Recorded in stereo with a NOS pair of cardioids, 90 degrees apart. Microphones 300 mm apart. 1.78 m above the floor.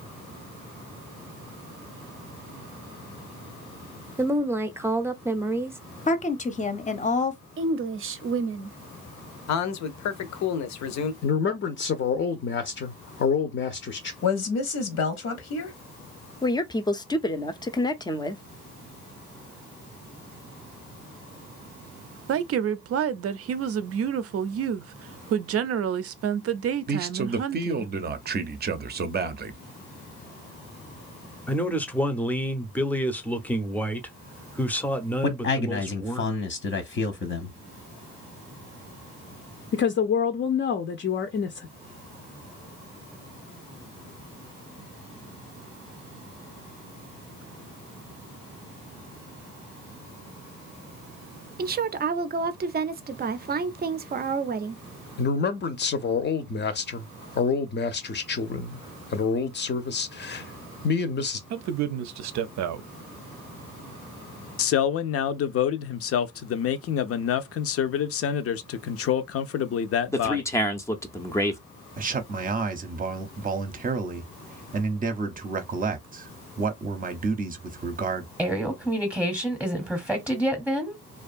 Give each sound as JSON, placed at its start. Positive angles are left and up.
{"t": 4.2, "sound": "a woman speaking", "azimuth_deg": -10, "distance_m": 0.6}
{"t": 6.1, "sound": "a woman speaking", "azimuth_deg": 25, "distance_m": 0.7}
{"t": 7.6, "sound": "a woman speaking", "azimuth_deg": -45, "distance_m": 0.6}
{"t": 9.5, "sound": "a man speaking", "azimuth_deg": 65, "distance_m": 0.7}
{"t": 11.2, "sound": "a man speaking", "azimuth_deg": 40, "distance_m": 0.6}
{"t": 14.2, "sound": "a woman speaking", "azimuth_deg": 70, "distance_m": 0.8}
{"t": 16.4, "sound": "a woman speaking", "azimuth_deg": 15, "distance_m": 0.5}
{"t": 22.3, "sound": "a woman speaking", "azimuth_deg": -50, "distance_m": 0.5}
{"t": 26.9, "sound": "a man speaking", "azimuth_deg": -35, "distance_m": 0.6}
{"t": 31.5, "sound": "a man speaking", "azimuth_deg": 5, "distance_m": 0.7}
{"t": 35.2, "sound": "a man speaking", "azimuth_deg": 40, "distance_m": 0.7}
{"t": 39.7, "sound": "a woman speaking", "azimuth_deg": 40, "distance_m": 0.5}
{"t": 51.6, "sound": "a woman speaking", "azimuth_deg": -30, "distance_m": 0.5}
{"t": 55.2, "sound": "a man speaking", "azimuth_deg": 35, "distance_m": 0.6}
{"t": 61.5, "sound": "a man speaking", "azimuth_deg": -65, "distance_m": 0.6}
{"t": 64.6, "sound": "a man speaking", "azimuth_deg": 50, "distance_m": 0.5}
{"t": 70.1, "sound": "a man speaking", "azimuth_deg": 10, "distance_m": 0.5}
{"t": 72.0, "sound": "a man speaking", "azimuth_deg": -30, "distance_m": 0.7}
{"t": 78.4, "sound": "a woman speaking", "azimuth_deg": -5, "distance_m": 0.9}